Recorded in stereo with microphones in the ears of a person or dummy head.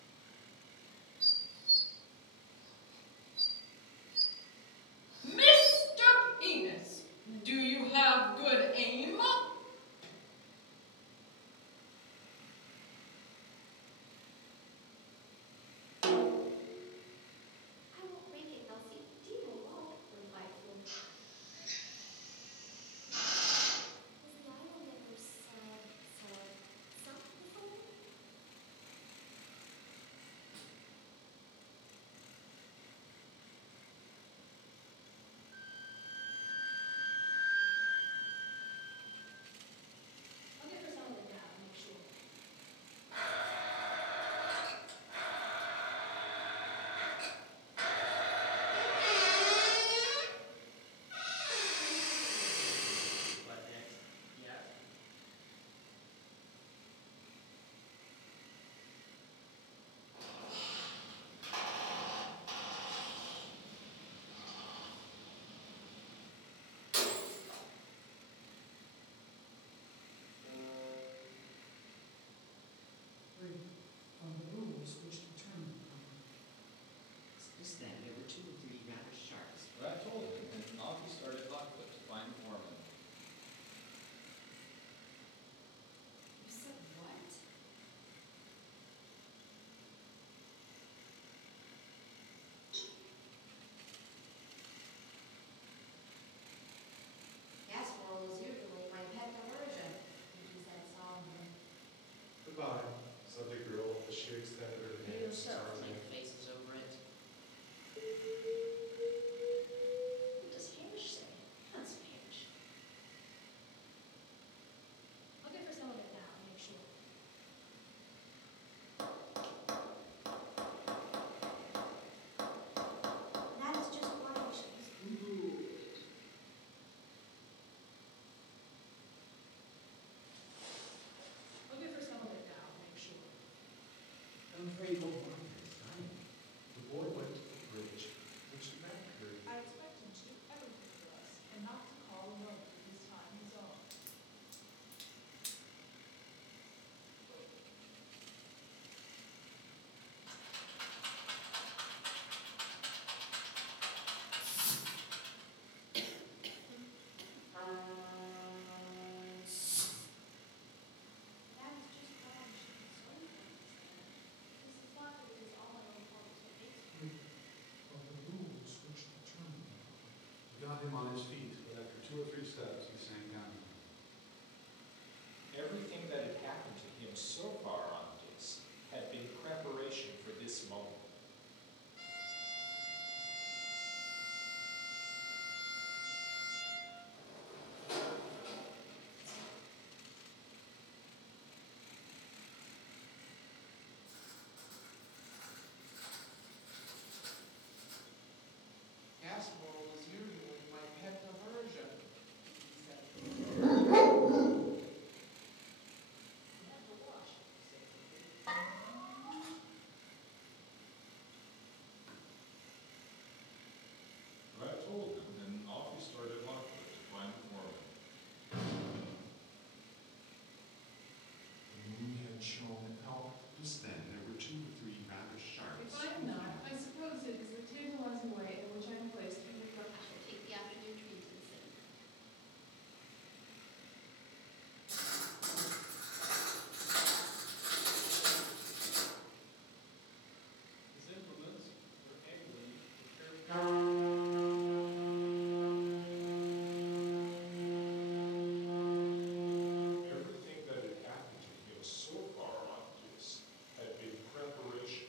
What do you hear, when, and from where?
1.2 s dishes clattering: 15° right (ahead or behind), 0.9 m
5.2 s a shout: 40° left (ahead or behind), 0.7 m
10.0 s a microwave: 30° left (ahead or behind), 1.1 m
16.0 s a snare drum: 85° right, 0.6 m
17.9 s a woman speaking: 15° right (ahead or behind), 1.2 m
20.9 s a drill: 20° right (ahead or behind), 1.1 m
24.2 s a woman speaking: 75° right (ahead or behind), 0.7 m
30.5 s a snare drum: 70° right (ahead or behind), 0.5 m
35.5 s a flute: 45° right (ahead or behind), 0.7 m
40.6 s a woman speaking: centre (ahead or behind), 1.7 m
43.1 s a blender: 30° right (ahead or behind), 1.2 m
48.7 s a squeak: 35° left (ahead or behind), 0.6 m
53.4 s a man speaking: 25° left (ahead or behind), 1.5 m
60.1 s a squeak: 25° right (ahead or behind), 1.5 m
66.9 s breaking glass: 45° right (ahead or behind), 1.1 m
70.4 s a piano: 20° right (ahead or behind), 1.3 m
73.3 s a man speaking: 30° left (ahead or behind), 1.4 m
77.6 s a man speaking: 55° left (ahead or behind), 1.3 m
79.8 s a man speaking: 45° left (ahead or behind), 1.8 m
86.4 s a woman speaking: 5° right (ahead or behind), 1.2 m
92.7 s a cowbell: 25° left (ahead or behind), 1.1 m
97.7 s a woman speaking: 15° right (ahead or behind), 1.6 m
102.5 s a man speaking: 5° right (ahead or behind), 1.4 m
105.0 s a woman speaking: 40° left (ahead or behind), 0.5 m
108.0 s an alarm: 30° right (ahead or behind), 1.0 m
110.4 s a woman speaking: 40° left (ahead or behind), 1.5 m
115.4 s a woman speaking: 85° left, 0.7 m
119.0 s tapping: 45° right (ahead or behind), 0.6 m
123.5 s a woman speaking: 85° right, 1.0 m
125.0 s a woman speaking: 40° left (ahead or behind), 0.7 m
130.2 s footsteps: 20° right (ahead or behind), 1.6 m; by 131.6 s 5° left (ahead or behind), 1.5 m
131.7 s a woman speaking: 80° right, 1.0 m
134.5 s a man speaking: centre (ahead or behind), 1.8 m
136.7 s a man speaking: 35° left (ahead or behind), 1.6 m
139.5 s a woman speaking: 30° left (ahead or behind), 0.7 m
143.9 s a crack: 5° left (ahead or behind), 0.5 m
147.3 s a whoosh: 5° right (ahead or behind), 2.0 m
150.3 s a rattle: 10° left (ahead or behind), 1.2 m
154.4 s a whoosh: 30° left (ahead or behind), 0.6 m
155.9 s a cough: 65° right (ahead or behind), 0.6 m
157.5 s a trumpet: 10° left (ahead or behind), 1.9 m
159.4 s a whoosh: 25° right (ahead or behind), 1.6 m
161.5 s a woman speaking: 35° left (ahead or behind), 0.7 m
166.9 s a man speaking: 15° right (ahead or behind), 0.6 m
170.5 s a man speaking: 35° left (ahead or behind), 0.9 m
175.5 s a man speaking: 45° right (ahead or behind), 0.7 m
182.0 s a violin: 30° left (ahead or behind), 0.6 m
187.1 s a sliding door: 35° left (ahead or behind), 0.5 m
194.1 s writing: 25° right (ahead or behind), 1.6 m
199.2 s a woman speaking: 5° left (ahead or behind), 1.0 m
203.1 s a dog barking: 5° right (ahead or behind), 1.0 m
206.5 s a man speaking: 5° left (ahead or behind), 1.6 m
208.5 s a bell: centre (ahead or behind), 0.5 m
212.1 s tapping: 50° right (ahead or behind), 0.9 m
214.5 s a man speaking: 5° right (ahead or behind), 1.9 m
218.5 s an explosion: 10° left (ahead or behind), 1.8 m
221.7 s a man speaking: 70° right (ahead or behind), 1.0 m
223.6 s a man speaking: 35° left (ahead or behind), 0.8 m
225.8 s a woman speaking: 20° left (ahead or behind), 1.6 m
229.9 s a woman speaking: centre (ahead or behind), 1.0 m
234.9 s writing: 35° right (ahead or behind), 0.6 m
240.9 s a man speaking: 60° left (ahead or behind), 0.9 m
243.4 s a trumpet: 45° right (ahead or behind), 1.3 m
250.0 s a man speaking: 50° left (ahead or behind), 1.1 m